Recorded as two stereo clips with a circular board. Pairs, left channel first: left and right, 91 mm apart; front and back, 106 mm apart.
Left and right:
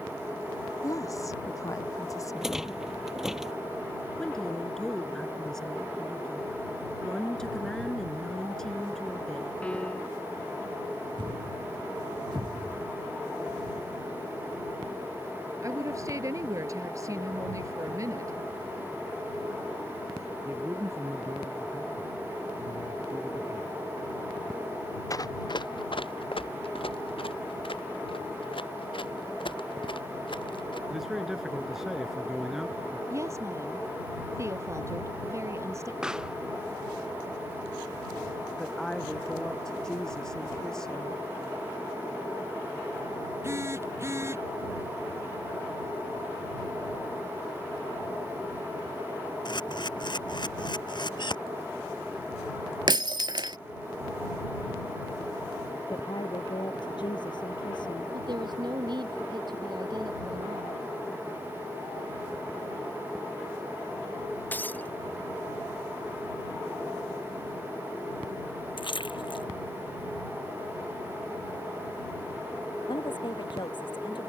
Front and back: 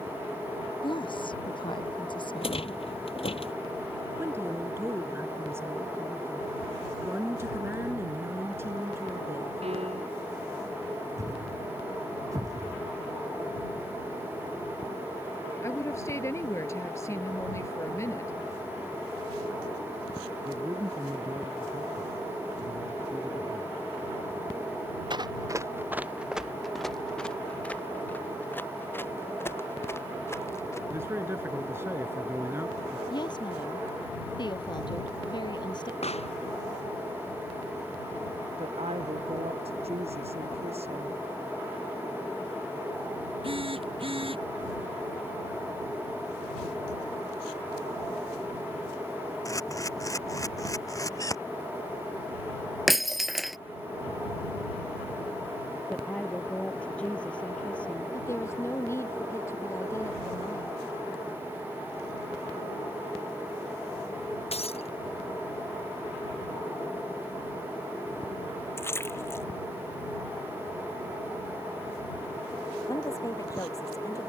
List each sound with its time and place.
0.8 s a woman speaking: 40° left
2.4 s a rattle: 5° right
4.2 s a woman speaking: 165° left
9.6 s a piano: 165° left
11.2 s a thud: 120° right
15.6 s a woman speaking: 50° right
20.4 s a man speaking: 140° right
25.1 s running footsteps: 140° left; by 30.8 s 65° left
30.9 s a man speaking: 170° right
33.1 s a woman speaking: 40° right
36.0 s a pop: 10° right
38.6 s a woman speaking: 175° left
43.4 s a phone buzzing: 150° right
49.5 s a camera shutter: 60° left
52.9 s breaking glass: 90° right
55.9 s a woman speaking: 80° left
58.1 s a woman speaking: 60° right
64.5 s breaking glass: 20° left
68.8 s a splash: 65° left
72.9 s a woman speaking: 60° left